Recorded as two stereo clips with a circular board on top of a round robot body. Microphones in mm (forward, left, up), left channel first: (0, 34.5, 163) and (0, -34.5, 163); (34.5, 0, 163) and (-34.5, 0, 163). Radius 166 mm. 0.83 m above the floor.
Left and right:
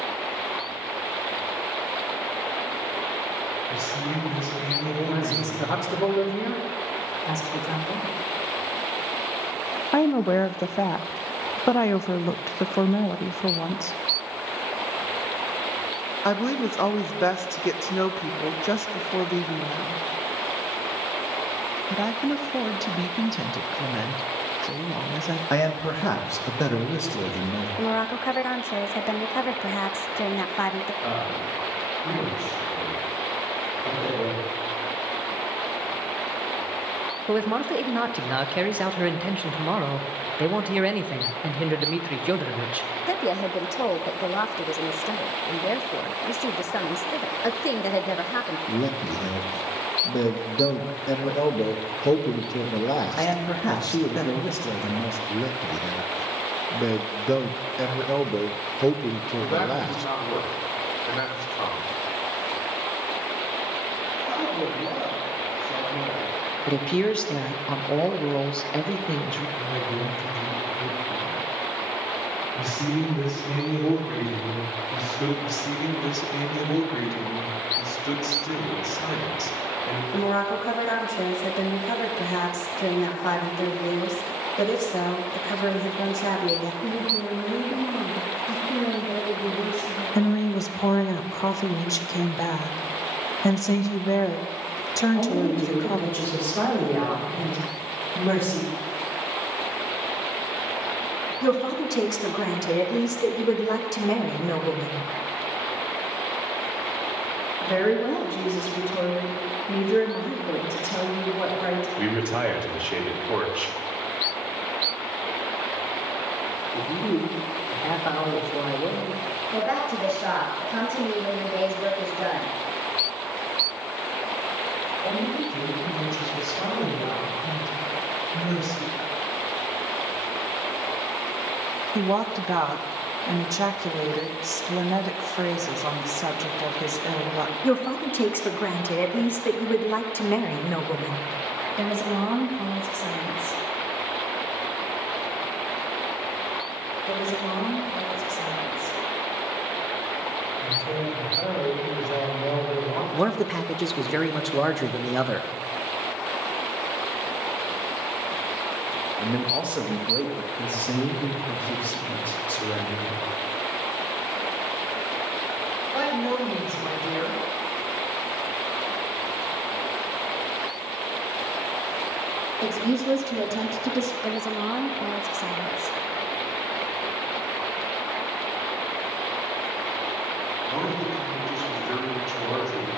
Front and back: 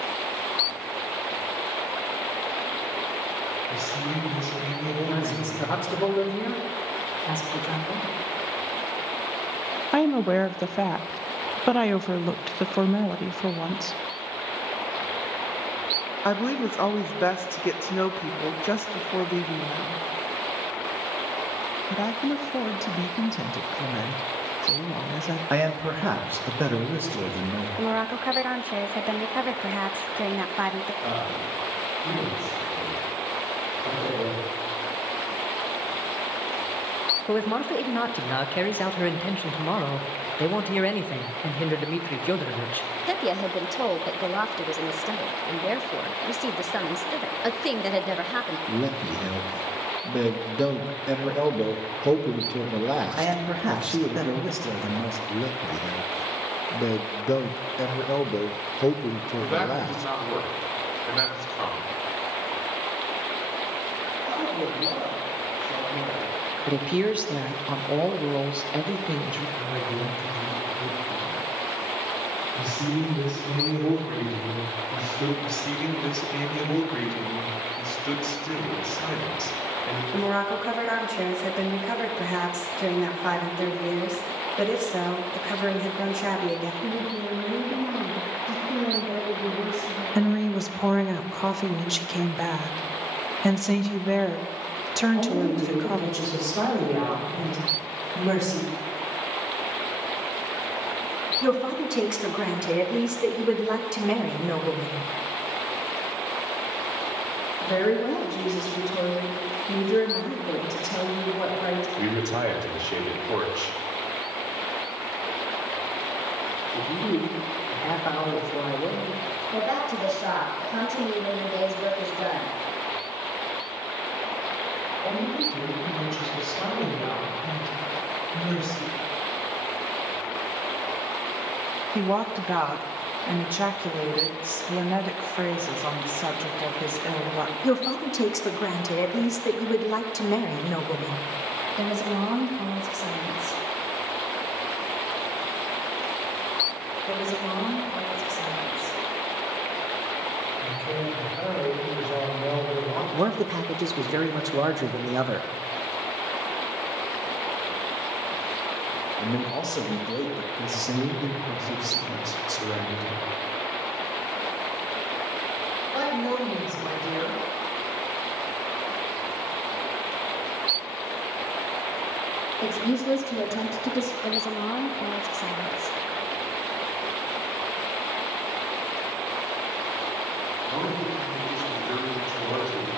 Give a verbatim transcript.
I am aware of the fact, but I overlooked the formality for once. I believe it's always best to get to know people just before leaving them. But I can afford to be contented, Clement, so long as I... I am perhaps a better whistler than most. The Morocco-covered armchairs had been recovered, perhaps, during that five-week... Uh, So if Marfa Ignatyevna carries out her intention tomorrow, they won't hear anything and hinder Dmitri Fyodorovich. Pepia had been told that Golofka was in the study, and therefore received the summons thither, a thing that had never happened. Let me help. But don't ever elbow, hoping till the last. I am perhaps a better whistler than most. Let me help. But don't ever elbow, hoping till the last. That does not work, and that's Tom. It appears that on all worlds, everything is regular. Receiving this amiable greeting, he stood receiving this amiable greeting, he stood still in silence. And the Morocco-covered armchairs had been recovered, perhaps, during that five and thirty years. But if so, the covering had grown shabby again. Henry was pouring out coffee when she came back, and Saint Hubert turned to her with a cup. And mercy. Your father takes for granted, at least, that you would like to marry a nobleman. Very well, Jesus retorted. Neither am I going to tell you what right... We retire to the shaded porch. If you leave, a half hour will fly away. Go back to the shop. Come to me when your day's work is done. Only two coaches of Scalia and mercy. He walked about and ejaculated splenetic phrases on the subject of his ill luck. Your father takes for granted, at least, that you would like to marry a nobleman. There was a long pause of silence. There was a long pause of silence. One of the packages was very much larger than the other. It may also be great that the same impressive silence surrounded him. By no means, my dear. It's useless to attempt to dis- There was a long pause of silence. One of the packages was very much larger than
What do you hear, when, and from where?
3.7 s a man speaking: 135° left, 4 m
5.1 s a woman speaking: 60° left, 1.7 m
9.9 s a woman speaking: 85° left, 0.5 m
16.2 s a woman speaking: 50° left, 0.7 m
21.9 s a woman speaking: straight ahead, 0.6 m
25.5 s a man speaking: 125° left, 1.1 m
27.8 s a woman speaking: 125° left, 0.6 m
31.0 s a man speaking: 170° left, 4 m
37.3 s a man speaking: 40° right, 0.7 m
43.1 s a woman speaking: 95° left, 0.7 m
48.7 s a man speaking: 105° left, 0.8 m
53.2 s a man speaking: 135° left, 1.2 m
55.3 s a man speaking: 10° right, 0.6 m
59.4 s a man speaking: 95° left, 1.7 m
64.2 s a woman speaking: 170° left, 1.9 m
66.7 s a woman speaking: 140° left, 1.0 m
69.6 s a man speaking: 130° left, 4.5 m
72.5 s a man speaking: 175° right, 2.5 m
75.4 s a man speaking: 80° left, 1.9 m
80.1 s a woman speaking: 105° left, 2 m
86.8 s a woman speaking: 135° left, 2.5 m
90.2 s a woman speaking: 95° left, 0.9 m
95.1 s a woman speaking: 150° left, 5.5 m
101.4 s a woman speaking: 105° left, 1.7 m
107.6 s a woman speaking: 35° left, 1.6 m
112.0 s a man speaking: 165° right, 1.7 m
116.7 s a man speaking: 40° left, 1.9 m
119.5 s a woman speaking: 155° right, 5 m
125.0 s a woman speaking: 90° left, 5.5 m
131.9 s a woman speaking: 120° right, 0.9 m
137.6 s a woman speaking: 30° left, 1.0 m
141.8 s a woman speaking: 150° right, 1.6 m
147.1 s a woman speaking: 80° left, 3 m
150.6 s a man speaking: 100° left, 5.5 m
153.1 s a man speaking: 175° left, 0.7 m
159.2 s a man speaking: 20° right, 1.1 m
160.6 s a man speaking: 150° left, 1.7 m
165.9 s a woman speaking: 165° left, 5.5 m
172.6 s a woman speaking: 50° right, 1.5 m
174.2 s a woman speaking: 10° right, 1.1 m
180.7 s a man speaking: 175° left, 4.5 m